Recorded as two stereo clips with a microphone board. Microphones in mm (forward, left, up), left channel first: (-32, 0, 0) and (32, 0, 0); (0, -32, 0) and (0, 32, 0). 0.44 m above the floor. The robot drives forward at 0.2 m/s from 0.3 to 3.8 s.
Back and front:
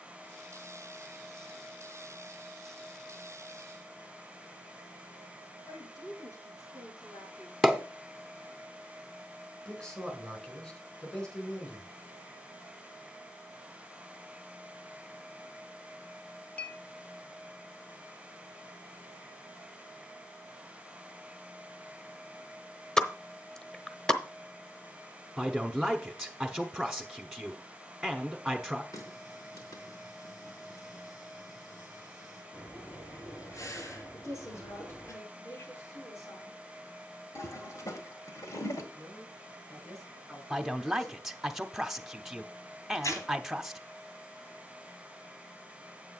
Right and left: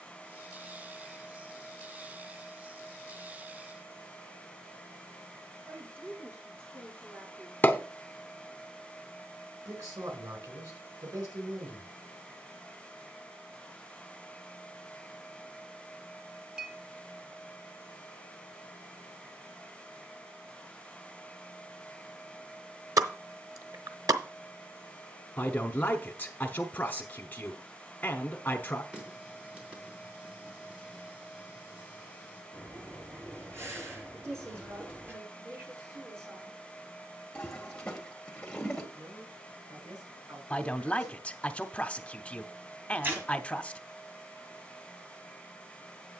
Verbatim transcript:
Thanks a lot, Nachos. The best in India. I don't like it. I shall prosecute you. And I try... This is not a vicious suicide. Well, I guess I'll... I don't like it. I shall prosecute you. And I trust...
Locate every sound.
5.7 s a woman speaking: 145° left, 6.5 m
7.6 s a pop: 80° right, 0.9 m
9.7 s a man speaking: 105° left, 4.5 m
16.6 s a clink: 155° left, 0.7 m
23.0 s a pop: 100° left, 0.8 m
25.4 s a man speaking: 85° right, 1.0 m
28.9 s a running tap: 165° left, 3 m
32.5 s breathing: 145° left, 4 m
34.1 s a woman speaking: 140° left, 5.5 m
37.4 s a toilet flushing: 165° right, 1.6 m
38.9 s a man speaking: 95° left, 6 m
40.5 s a man speaking: 70° right, 0.7 m
42.9 s tearing paper: 150° left, 2 m